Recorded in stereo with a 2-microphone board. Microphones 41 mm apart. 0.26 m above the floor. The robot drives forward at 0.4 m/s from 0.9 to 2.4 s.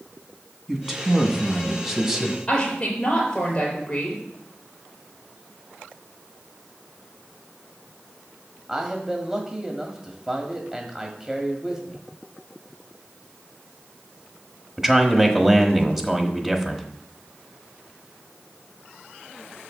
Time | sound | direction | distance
0.7 | a man speaking | 10° right (ahead or behind) | 1.9 m
2.5 | a woman speaking | 25° left (ahead or behind) | 4.5 m
8.7 | a man speaking | 10° right (ahead or behind) | 1.4 m
14.8 | a man speaking | 10° right (ahead or behind) | 1.2 m